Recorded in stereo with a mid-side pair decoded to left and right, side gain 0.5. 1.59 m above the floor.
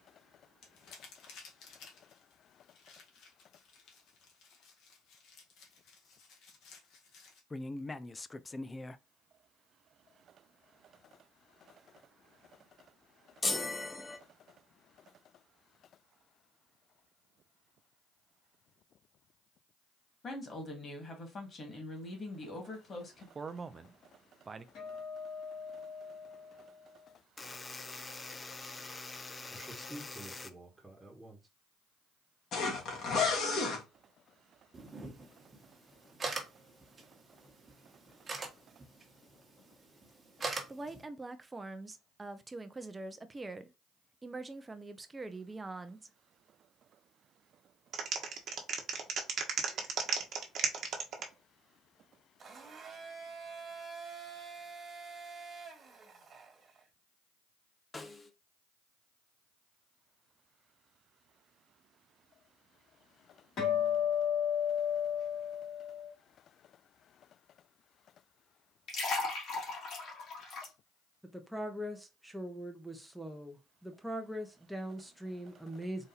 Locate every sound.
0.6 s crumpling: 65° left, 1.7 m
7.5 s a man speaking: 20° left, 0.5 m
13.4 s a chime: 15° left, 0.8 m
20.2 s a woman speaking: 35° left, 2 m
23.4 s a man speaking: 35° right, 0.5 m
24.8 s a guitar: 65° left, 2 m
27.4 s a buzzer: 20° left, 0.6 m
29.5 s a man speaking: 10° right, 1.4 m
32.5 s a zipper: 55° left, 1.8 m
34.7 s a camera shutter: 30° right, 1.3 m
40.7 s a woman speaking: 20° right, 0.7 m
47.9 s a clap: 55° right, 1.1 m
52.4 s a blender: 40° right, 1.9 m
57.9 s a snare drum: 20° left, 0.8 m
63.6 s a guitar: 65° left, 2.5 m
68.9 s a splash: 55° left, 2 m
71.2 s a woman speaking: 5° right, 0.9 m